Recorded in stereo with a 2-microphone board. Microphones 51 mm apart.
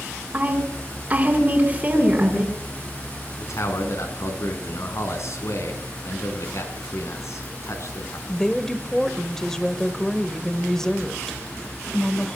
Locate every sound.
0.3 s a woman speaking: 25° right (ahead or behind), 5.5 m
3.4 s a man speaking: 60° left (ahead or behind), 4.5 m
8.3 s a woman speaking: 10° left (ahead or behind), 1.8 m